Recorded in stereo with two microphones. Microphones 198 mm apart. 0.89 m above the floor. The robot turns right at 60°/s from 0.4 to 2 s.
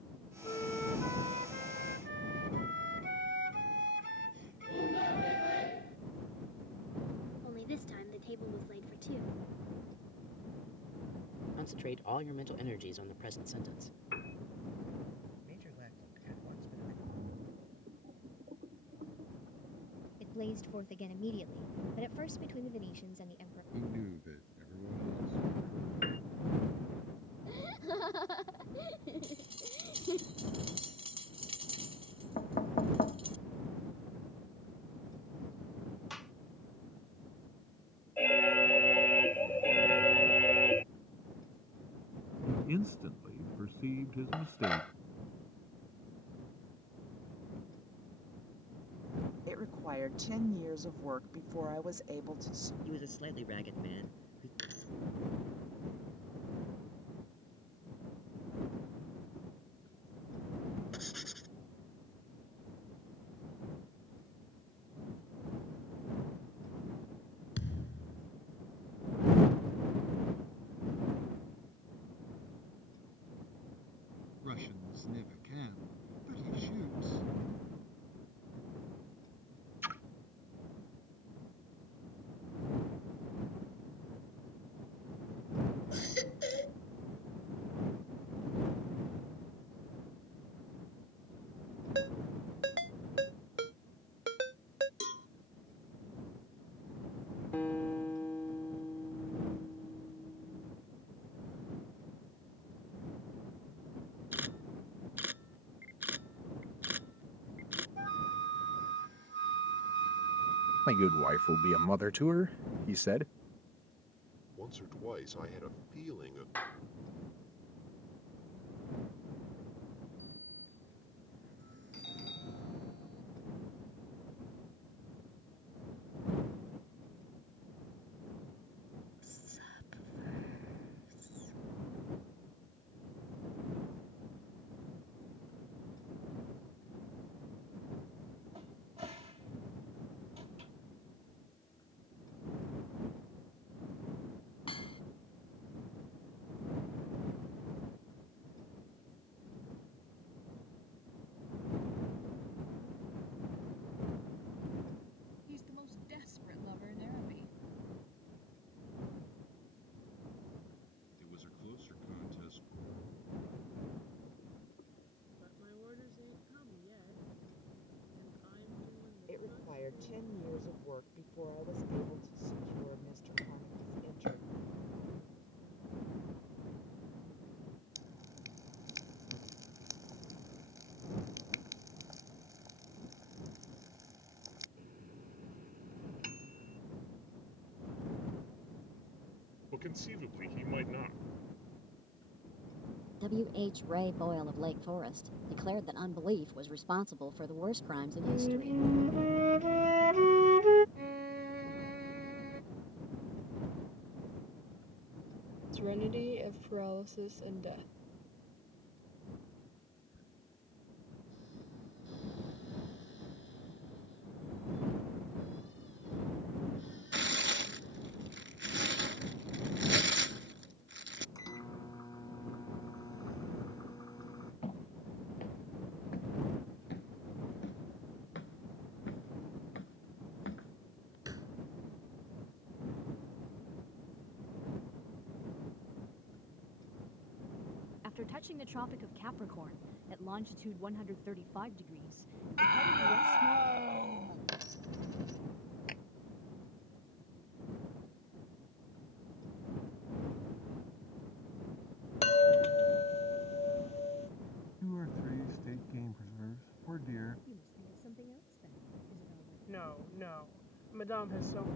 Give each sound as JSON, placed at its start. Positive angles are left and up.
{"t": 0.4, "sound": "a flute", "azimuth_deg": 155}
{"t": 4.7, "sound": "a shout", "side_deg": 65}
{"t": 7.4, "sound": "a woman speaking", "side_deg": 70}
{"t": 11.6, "sound": "a man speaking", "side_deg": 45}
{"t": 14.1, "sound": "a piano", "side_deg": 80}
{"t": 15.4, "sound": "a man speaking", "side_deg": -50}
{"t": 17.0, "sound": "a splash", "side_deg": -55}
{"t": 20.2, "sound": "a woman speaking", "side_deg": 40}
{"t": 23.7, "sound": "a man speaking", "side_deg": -80}
{"t": 26.0, "sound": "a piano", "side_deg": 50}
{"t": 27.5, "sound": "laughter", "side_deg": 20}
{"t": 29.2, "sound": "cutlery clinking", "side_deg": -30}
{"t": 32.4, "sound": "knocking", "side_deg": 40}
{"t": 36.1, "sound": "a gunshot", "side_deg": 0}
{"t": 38.2, "sound": "an alarm", "side_deg": 10}
{"t": 42.5, "sound": "a man speaking", "side_deg": -10}
{"t": 44.3, "sound": "dishes clattering", "side_deg": 5}
{"t": 49.5, "sound": "a woman speaking", "side_deg": -20}
{"t": 52.9, "sound": "a man speaking", "side_deg": 40}
{"t": 54.6, "sound": "a dropped coin", "side_deg": -70}
{"t": 60.9, "sound": "writing", "side_deg": 0}
{"t": 67.6, "sound": "a thud", "side_deg": 70}
{"t": 74.4, "sound": "a man speaking", "side_deg": -70}
{"t": 79.8, "sound": "a splash", "side_deg": -10}
{"t": 85.9, "sound": "a baby crying", "side_deg": 65}
{"t": 92.0, "sound": "a ringtone", "side_deg": -70}
{"t": 95.0, "sound": "a cowbell", "side_deg": 75}
{"t": 97.5, "sound": "a guitar", "side_deg": 10}
{"t": 104.3, "sound": "a camera shutter", "side_deg": -10}
{"t": 108.0, "sound": "a flute", "side_deg": -70}
{"t": 110.9, "sound": "a man speaking", "side_deg": -10}
{"t": 114.6, "sound": "a man speaking", "side_deg": 5}
{"t": 116.5, "sound": "a clap", "side_deg": 10}
{"t": 120.2, "sound": "a sliding door", "side_deg": -70}
{"t": 121.9, "sound": "a doorbell", "side_deg": 60}
{"t": 129.2, "sound": "whispering", "side_deg": -80}
{"t": 138.6, "sound": "a cupboard door", "side_deg": -30}
{"t": 144.7, "sound": "hammering", "side_deg": 25}
{"t": 155.5, "sound": "a woman speaking", "side_deg": -55}
{"t": 161.2, "sound": "a man speaking", "side_deg": 80}
{"t": 162.7, "sound": "a splash", "side_deg": 85}
{"t": 165.4, "sound": "a woman speaking", "side_deg": -20}
{"t": 169.3, "sound": "a woman speaking", "side_deg": 40}
{"t": 173.4, "sound": "tapping", "side_deg": -85}
{"t": 177.9, "sound": "dripping", "side_deg": -15}
{"t": 184.8, "sound": "a microwave", "side_deg": -45}
{"t": 189.7, "sound": "a man speaking", "side_deg": -55}
{"t": 193.2, "sound": "a woman speaking", "side_deg": -25}
{"t": 198.2, "sound": "a flute", "side_deg": -40}
{"t": 200.9, "sound": "a violin", "side_deg": -50}
{"t": 205.7, "sound": "a woman speaking", "side_deg": -35}
{"t": 210.1, "sound": "a squeak", "side_deg": 70}
{"t": 217.1, "sound": "tearing paper", "side_deg": -65}
{"t": 221.3, "sound": "a microwave", "side_deg": 20}
{"t": 224.6, "sound": "footsteps", "side_deg": 30}
{"t": 231.2, "sound": "a thud", "side_deg": -20}
{"t": 238.0, "sound": "a woman speaking", "side_deg": -10}
{"t": 242.6, "sound": "a scream", "side_deg": -55}
{"t": 244.5, "sound": "a dropped coin", "side_deg": -20}
{"t": 245.9, "sound": "a clap", "side_deg": 45}
{"t": 252.2, "sound": "a chime", "side_deg": 35}
{"t": 254.8, "sound": "a man speaking", "side_deg": 15}
{"t": 257.5, "sound": "a woman speaking", "side_deg": 15}
{"t": 259.7, "sound": "a woman speaking", "side_deg": 10}